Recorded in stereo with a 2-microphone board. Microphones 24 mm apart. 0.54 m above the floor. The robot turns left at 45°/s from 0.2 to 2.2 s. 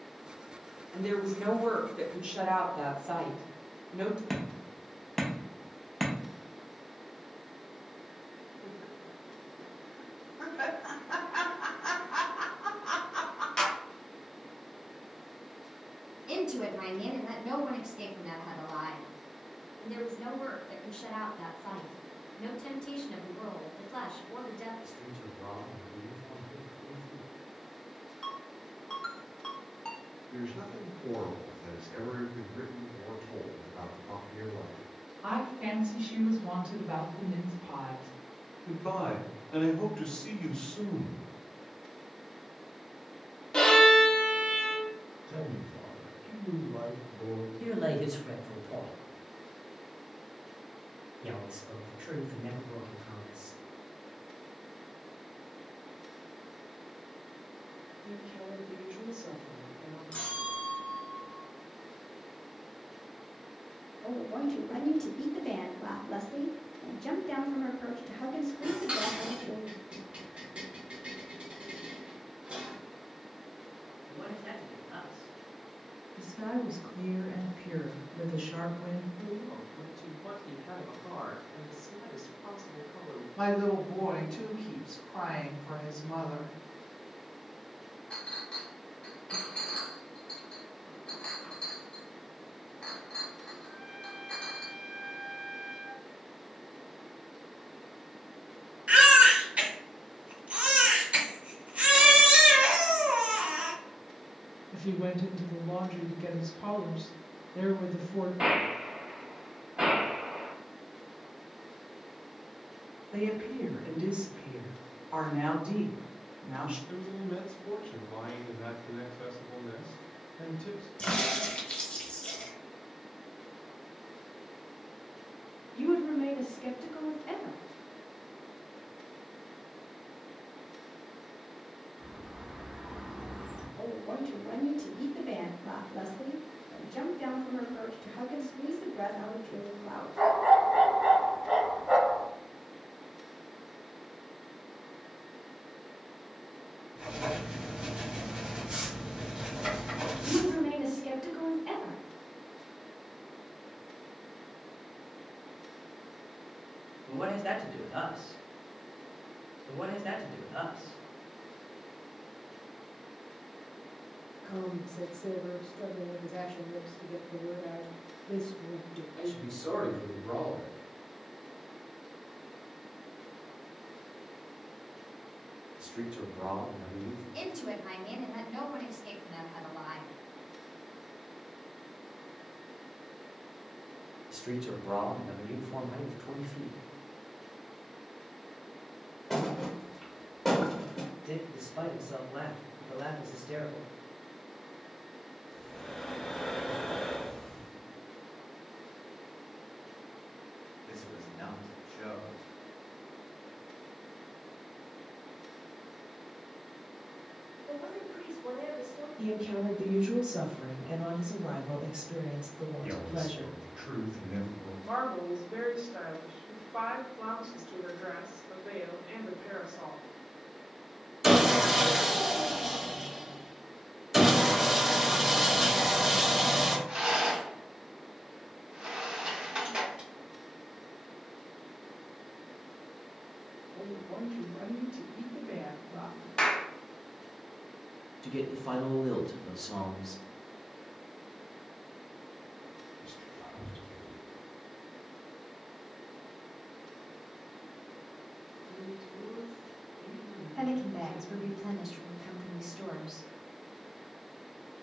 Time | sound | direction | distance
0.9 | a woman speaking | 10° right | 1.0 m
4.3 | hammering | centre (ahead or behind) | 0.5 m
8.6 | laughter | 20° left (ahead or behind) | 1.4 m
13.6 | a clap | 25° left (ahead or behind) | 0.8 m
16.3 | a woman speaking | 40° right (ahead or behind) | 2.0 m
19.8 | a woman speaking | 30° left (ahead or behind) | 0.9 m
24.8 | a man speaking | 45° right (ahead or behind) | 1.7 m
28.2 | a ringtone | 30° left (ahead or behind) | 0.8 m
30.3 | a man speaking | 35° right (ahead or behind) | 1.5 m
35.2 | a woman speaking | 50° right (ahead or behind) | 1.4 m
38.6 | a man speaking | 30° left (ahead or behind) | 0.9 m
43.5 | a violin | 35° left (ahead or behind) | 0.5 m
45.3 | a man speaking | 40° right (ahead or behind) | 1.9 m
47.6 | a man speaking | 15° right (ahead or behind) | 0.6 m
51.2 | a man speaking | 55° right (ahead or behind) | 1.6 m
58.0 | a woman speaking | 60° right (ahead or behind) | 1.7 m
60.1 | a bell | 65° left (ahead or behind) | 0.8 m
64.0 | a woman speaking | 15° left (ahead or behind) | 0.7 m
68.6 | dishes clattering | 60° right (ahead or behind) | 1.0 m
74.1 | a man speaking | 50° right (ahead or behind) | 1.3 m
76.2 | a woman speaking | 60° right (ahead or behind) | 2.0 m
79.2 | a woman speaking | 10° left (ahead or behind) | 0.8 m
83.3 | a woman speaking | 25° left (ahead or behind) | 1.3 m
88.1 | a clink | 40° left (ahead or behind) | 0.9 m
93.7 | a trumpet | 50° right (ahead or behind) | 1.0 m
98.9 | a baby crying | 70° right (ahead or behind) | 1.5 m
104.7 | a woman speaking | 15° left (ahead or behind) | 0.6 m
108.4 | a gunshot | 45° right (ahead or behind) | 1.3 m
113.1 | a woman speaking | 55° right (ahead or behind) | 1.2 m
116.9 | a man speaking | 40° left (ahead or behind) | 0.9 m
121.0 | a crack | 60° left (ahead or behind) | 0.8 m
125.7 | a woman speaking | 35° left (ahead or behind) | 0.7 m
132.0 | a bird | 50° right (ahead or behind) | 1.0 m
133.8 | a woman speaking | 25° left (ahead or behind) | 1.4 m
140.2 | a dog barking | 45° right (ahead or behind) | 1.6 m
146.9 | writing | 60° right (ahead or behind) | 1.8 m
150.2 | a woman speaking | 25° right (ahead or behind) | 1.3 m
157.1 | a man speaking | 35° right (ahead or behind) | 0.9 m
159.7 | a man speaking | 65° right (ahead or behind) | 1.5 m
164.4 | a woman speaking | 25° left (ahead or behind) | 0.6 m
169.2 | a man speaking | 25° left (ahead or behind) | 1.3 m
175.8 | a man speaking | 50° right (ahead or behind) | 1.3 m
177.3 | a woman speaking | 25° right (ahead or behind) | 1.0 m
184.3 | a man speaking | 20° right (ahead or behind) | 0.7 m
189.3 | a thud | 10° left (ahead or behind) | 0.9 m
191.2 | a man speaking | 30° right (ahead or behind) | 0.7 m
195.5 | breathing | 15° left (ahead or behind) | 0.5 m
200.9 | a man speaking | centre (ahead or behind) | 1.2 m
207.7 | a woman speaking | 60° right (ahead or behind) | 1.7 m
209.2 | a woman speaking | 50° right (ahead or behind) | 1.0 m
212.8 | a man speaking | 50° right (ahead or behind) | 1.6 m
214.8 | a woman speaking | 45° right (ahead or behind) | 1.7 m
221.2 | sawing | 10° right (ahead or behind) | 0.6 m
226.9 | a rattle | 50° right (ahead or behind) | 1.2 m
233.7 | a woman speaking | 50° right (ahead or behind) | 1.0 m
236.4 | a clap | 35° left (ahead or behind) | 0.6 m
238.2 | a man speaking | centre (ahead or behind) | 0.6 m
243.0 | whispering | 45° left (ahead or behind) | 1.3 m
248.7 | a woman speaking | 25° right (ahead or behind) | 1.0 m
250.6 | a woman speaking | 20° right (ahead or behind) | 0.7 m